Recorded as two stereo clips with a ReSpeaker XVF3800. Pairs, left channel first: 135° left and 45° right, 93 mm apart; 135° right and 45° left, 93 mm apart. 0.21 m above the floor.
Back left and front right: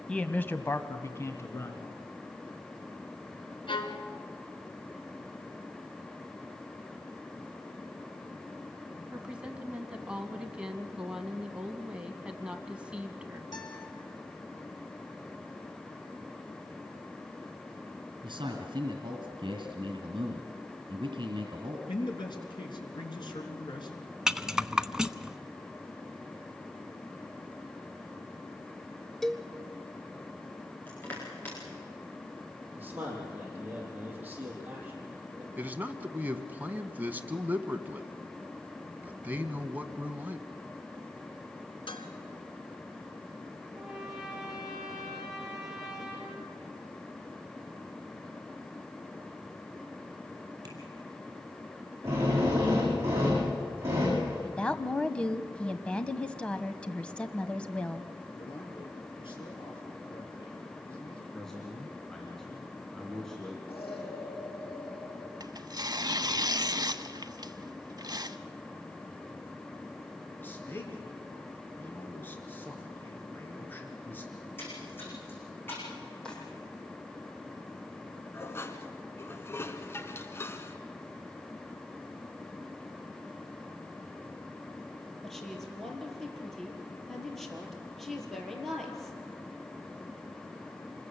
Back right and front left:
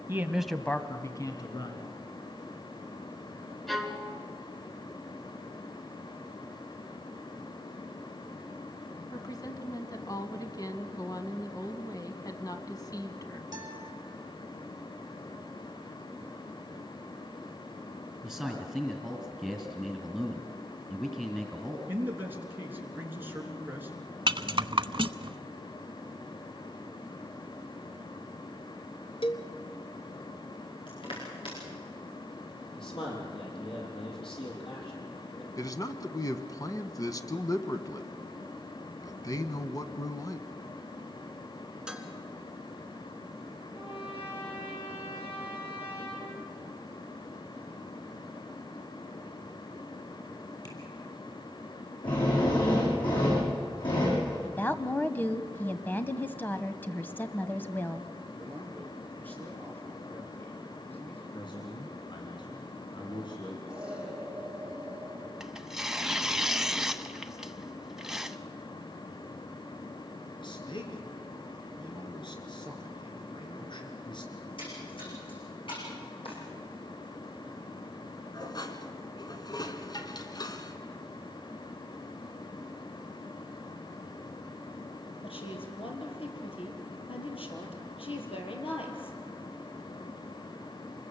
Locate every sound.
0.1 s a man speaking: 65° left, 1.1 m; by 1.9 s 165° right, 2.5 m
3.7 s a violin: 135° left, 1.9 m
9.1 s a woman speaking: 120° right, 1.7 m
13.5 s a guitar: 90° left, 4.5 m
18.2 s a man speaking: 50° right, 1.9 m
21.9 s a man speaking: 110° left, 3.5 m
24.3 s a rattle: 35° left, 0.5 m
29.2 s a cowbell: 140° right, 1.3 m
30.9 s crushing: 155° right, 7.5 m
32.7 s a man speaking: 115° right, 7.5 m
35.5 s a man speaking: 110° right, 1.4 m
41.9 s dishes clattering: 125° left, 1.9 m
43.7 s a trumpet: 130° right, 6 m
50.6 s tapping: 90° right, 5 m
52.0 s a drill: 110° right, 10 m
54.4 s a woman speaking: 165° right, 1.0 m
58.4 s a man speaking: 155° left, 5 m
61.3 s a man speaking: 140° right, 3 m
63.7 s an explosion: 125° left, 7.5 m
65.4 s tearing paper: 40° right, 0.7 m
70.4 s a man speaking: 160° right, 4 m
74.3 s a splash: 160° right, 7.5 m
76.2 s a drawer: 145° right, 5.5 m
78.3 s dishes clattering: 165° right, 1.7 m
85.2 s a woman speaking: 140° right, 4.5 m